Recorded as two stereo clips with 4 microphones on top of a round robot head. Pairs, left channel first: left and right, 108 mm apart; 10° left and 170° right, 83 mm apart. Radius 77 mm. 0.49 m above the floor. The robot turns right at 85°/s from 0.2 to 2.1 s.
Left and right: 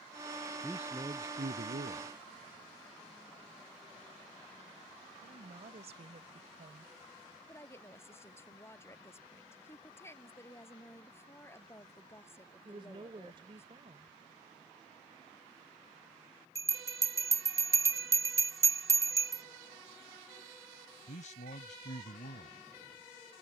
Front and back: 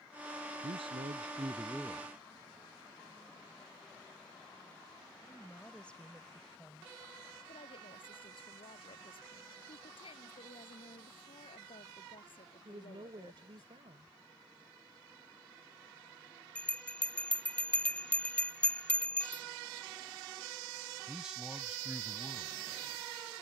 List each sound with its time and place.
0.6 s a man speaking: 175° left; by 2.1 s 60° right
5.1 s a woman speaking: 70° right
7.5 s a woman speaking: 20° left
12.7 s a woman speaking: 140° right
16.6 s a bell: 55° right
21.1 s a man speaking: 105° left